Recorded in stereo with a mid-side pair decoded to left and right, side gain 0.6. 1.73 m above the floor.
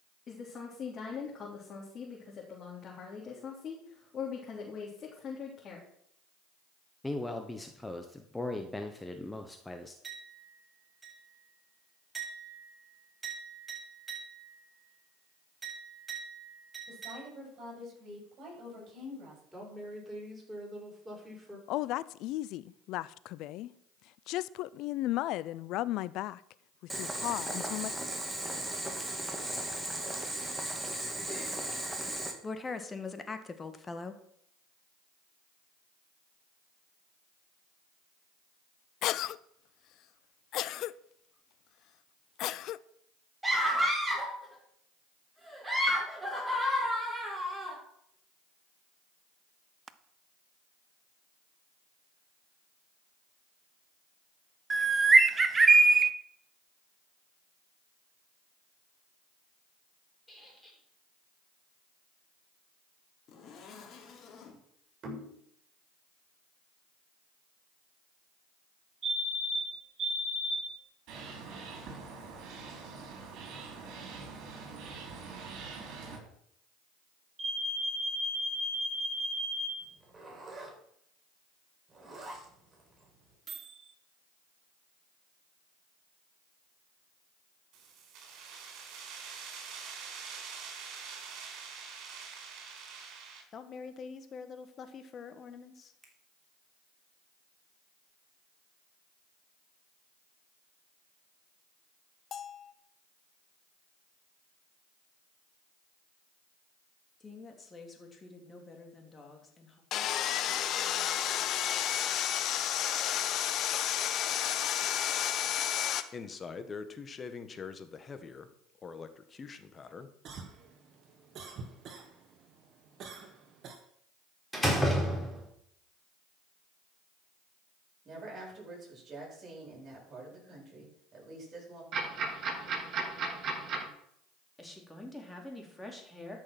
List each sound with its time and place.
0.3 s a woman speaking: 45° left, 3 m
7.0 s a man speaking: 10° left, 1.2 m
10.0 s a clink: 20° right, 8.5 m
16.9 s a woman speaking: 50° right, 7 m
19.5 s a woman speaking: 5° right, 6.5 m
21.7 s a woman speaking: 65° left, 0.5 m
26.9 s boiling: 10° right, 2.5 m
32.4 s a woman speaking: 25° left, 1.7 m
39.0 s a cough: 60° left, 0.6 m
43.4 s a scream: 15° right, 5.5 m
49.9 s crushing: 25° right, 0.8 m
54.7 s a bird: 25° right, 0.9 m
60.3 s a squeak: 10° left, 5 m
63.3 s a zipper: 50° left, 3 m
65.0 s knocking: 45° right, 7 m
69.0 s a fire alarm: 45° right, 6 m
71.1 s a bird: 65° right, 4 m
77.4 s an alarm: 40° right, 4 m
79.8 s a zipper: 25° right, 4.5 m
83.5 s a microwave: 45° right, 4 m
87.7 s keys jangling: 65° right, 4 m
93.5 s a woman speaking: 40° left, 1.6 m
96.0 s a finger snap: 25° right, 3 m
102.3 s a bell: 45° left, 1.2 m
107.2 s a woman speaking: 25° left, 3 m
109.9 s sawing: 55° left, 0.9 m
116.1 s a man speaking: 30° left, 1.5 m
120.2 s a cough: 55° right, 1.5 m
124.5 s a door slam: straight ahead, 4 m
128.1 s a woman speaking: 35° right, 8.5 m
131.9 s ticking: 50° right, 8.5 m
134.6 s a woman speaking: 10° left, 3.5 m